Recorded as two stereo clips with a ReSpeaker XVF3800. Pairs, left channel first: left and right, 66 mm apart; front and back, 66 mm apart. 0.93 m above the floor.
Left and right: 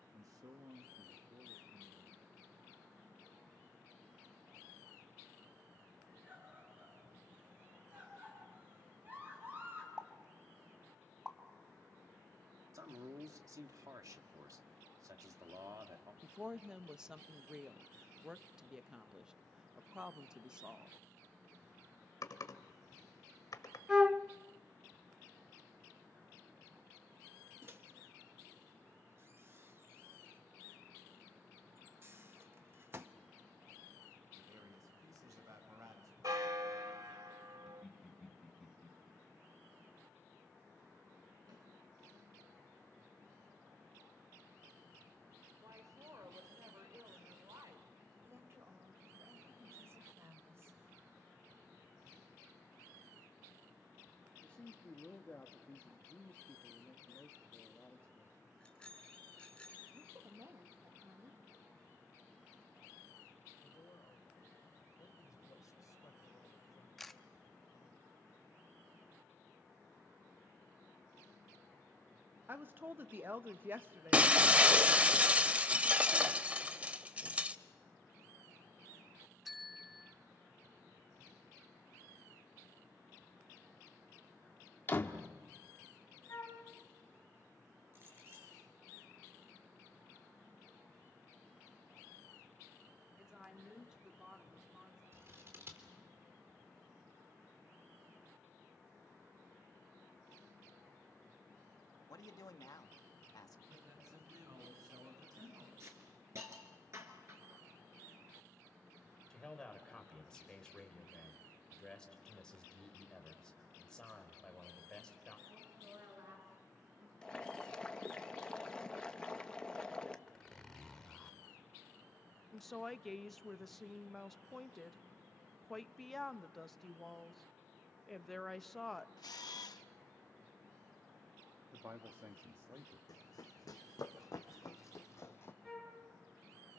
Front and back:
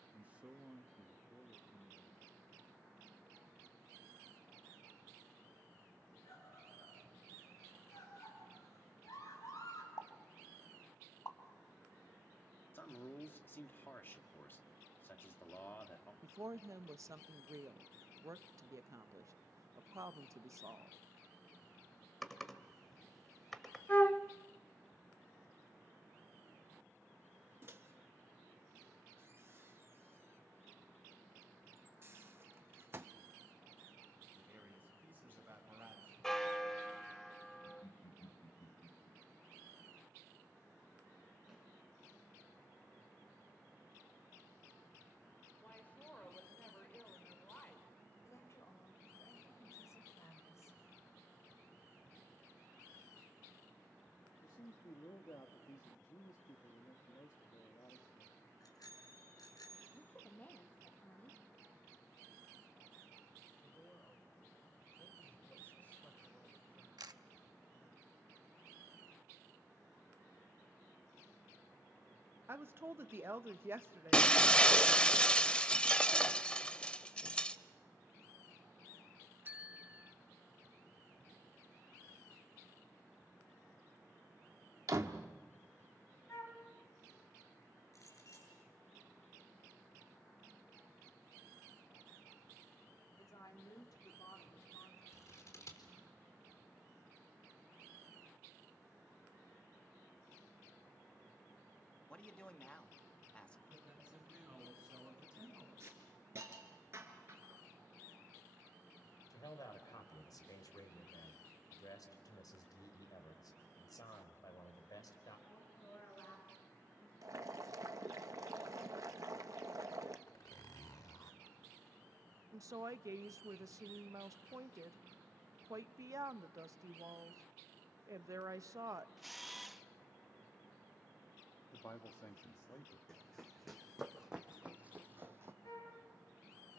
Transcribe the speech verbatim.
and so on through the whole of India. Some rules seemed harsh, of course, such as the law that... Before him was something real, work to be accomplished, a problem to be solved. Various pieces of apparatus. Why, Flora was never ill in her life. But after all, her apprehensions are groundless. There seems to be little doubt that these ingenious people will make the most of their allotted space. Look at the demands, Attorney. The door opened. Bolton's voice was swept away with drums. I was told that the elders yesterday... His eye moved to the bottle responsible. What are you doing now? Asked. Defensively, I'll sell it for ten dollars. She held out a copy of a space radiogram, addressed to Missus D E Everts, and signed by one of the best doc... Oh, Flora laughed. And so I gazed where the Singing Mouse pointed, quite beyond the dusty walls, and there I saw it. The Bible-sanctioned slate book box.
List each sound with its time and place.
0.1 s a man speaking: 120° right, 0.8 m; by 2.3 s 60° right, 1.3 m
6.2 s a scream: 30° right, 10 m
10.0 s a pop: 10° right, 2 m
12.7 s a man speaking: 60° right, 1.5 m
16.2 s a woman speaking: 165° right, 0.7 m
22.2 s typing on a keyboard: 85° left, 1.3 m
23.9 s a flute: 25° right, 0.5 m
27.6 s a microwave: 135° right, 0.9 m
34.3 s a man speaking: 120° right, 4.5 m
36.2 s a bell: 85° right, 1.2 m
37.7 s laughter: straight ahead, 5.5 m
41.5 s a snare drum: 100° right, 7.5 m
45.6 s a woman speaking: 65° right, 3.5 m
48.2 s a woman speaking: 40° right, 4.5 m
54.4 s a man speaking: 25° left, 1.1 m
58.6 s a bicycle bell: 15° left, 7.5 m
59.9 s a woman speaking: 55° right, 1.4 m
63.6 s a man speaking: 60° left, 3.5 m
67.0 s a camera shutter: straight behind, 0.8 m
72.5 s a woman speaking: 140° right, 0.9 m
74.1 s breaking glass: 50° right, 0.7 m
79.5 s a bell: straight behind, 0.8 m
84.9 s a door slam: 145° left, 1.5 m
86.3 s a flute: 40° left, 4.5 m
87.9 s a clink: 35° right, 9.5 m
93.2 s a woman speaking: 10° right, 2.5 m
95.1 s scissors: 40° right, 3.5 m
102.1 s a man speaking: 70° left, 1.2 m
103.7 s a man speaking: 110° right, 7 m
105.8 s a hiss: 135° right, 3 m
109.3 s a man speaking: 10° left, 4 m
115.5 s a woman speaking: 55° right, 9 m
117.2 s boiling: 165° left, 0.8 m
120.3 s a zipper: 10° left, 1.2 m
122.5 s a woman speaking: 175° left, 0.7 m
129.2 s a camera shutter: 90° left, 0.7 m
131.7 s a man speaking: 40° right, 1.1 m
133.1 s running footsteps: 80° left, 3 m; by 135.5 s 135° left, 1.7 m
135.6 s a flute: 5° left, 7.5 m